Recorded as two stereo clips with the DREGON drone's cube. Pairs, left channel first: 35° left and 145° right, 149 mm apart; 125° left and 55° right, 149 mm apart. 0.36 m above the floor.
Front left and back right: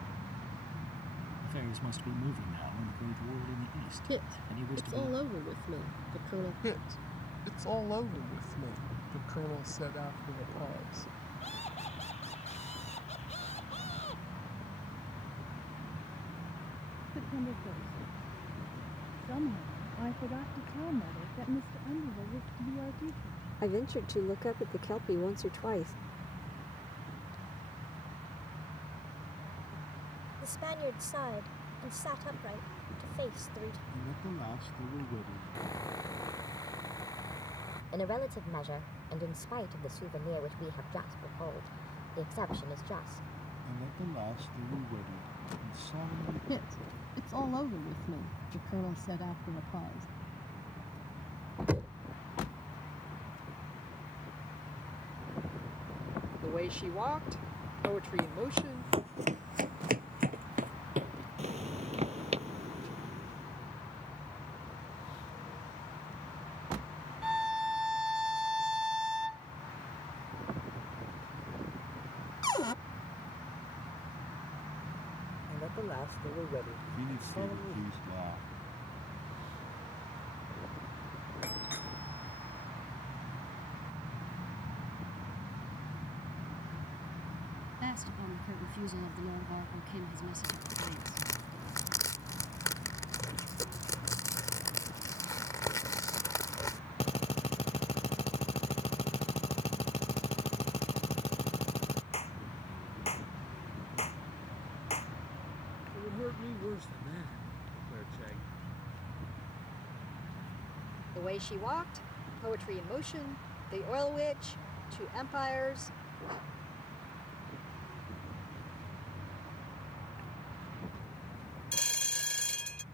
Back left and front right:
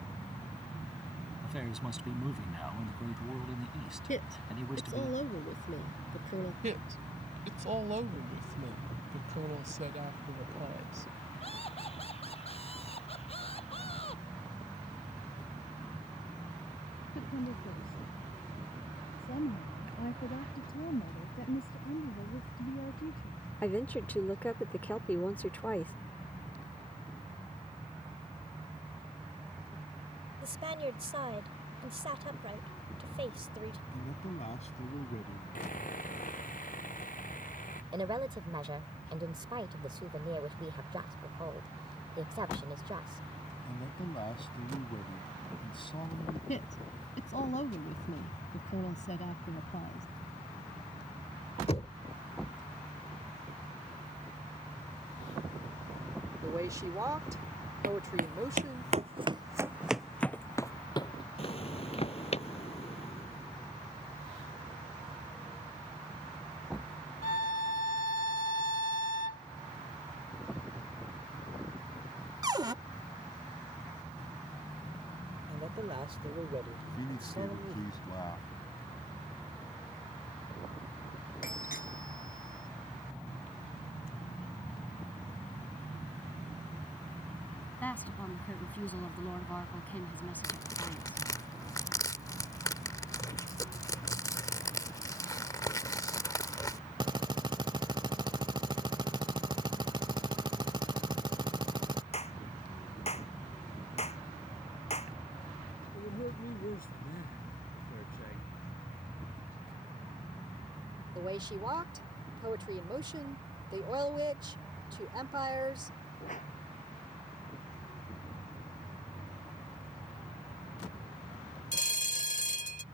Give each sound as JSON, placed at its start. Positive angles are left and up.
{"t": 1.4, "sound": "a man speaking", "azimuth_deg": -140}
{"t": 4.1, "sound": "a woman speaking", "azimuth_deg": 155}
{"t": 6.6, "sound": "a woman speaking", "azimuth_deg": -30}
{"t": 11.4, "sound": "laughter", "azimuth_deg": 75}
{"t": 17.1, "sound": "a woman speaking", "azimuth_deg": 115}
{"t": 23.6, "sound": "a woman speaking", "azimuth_deg": 60}
{"t": 30.4, "sound": "a woman speaking", "azimuth_deg": -90}
{"t": 33.9, "sound": "a man speaking", "azimuth_deg": 85}
{"t": 35.5, "sound": "sawing", "azimuth_deg": 100}
{"t": 37.9, "sound": "a woman speaking", "azimuth_deg": -15}
{"t": 43.6, "sound": "a man speaking", "azimuth_deg": 175}
{"t": 46.5, "sound": "a woman speaking", "azimuth_deg": 95}
{"t": 51.7, "sound": "knocking", "azimuth_deg": 140}
{"t": 56.4, "sound": "a woman speaking", "azimuth_deg": -75}
{"t": 57.8, "sound": "footsteps", "azimuth_deg": -70}
{"t": 61.4, "sound": "an explosion", "azimuth_deg": 170}
{"t": 67.2, "sound": "a violin", "azimuth_deg": 130}
{"t": 72.4, "sound": "a cupboard door", "azimuth_deg": -10}
{"t": 75.5, "sound": "a man speaking", "azimuth_deg": -30}
{"t": 76.8, "sound": "a man speaking", "azimuth_deg": -175}
{"t": 81.4, "sound": "a doorbell", "azimuth_deg": 140}
{"t": 87.8, "sound": "a woman speaking", "azimuth_deg": -155}
{"t": 90.4, "sound": "tearing paper", "azimuth_deg": 80}
{"t": 97.0, "sound": "a drill", "azimuth_deg": 0}
{"t": 102.1, "sound": "a clap", "azimuth_deg": 80}
{"t": 105.9, "sound": "a man speaking", "azimuth_deg": 125}
{"t": 111.2, "sound": "a woman speaking", "azimuth_deg": -45}
{"t": 116.2, "sound": "a whoosh", "azimuth_deg": 155}
{"t": 121.7, "sound": "a bell", "azimuth_deg": 115}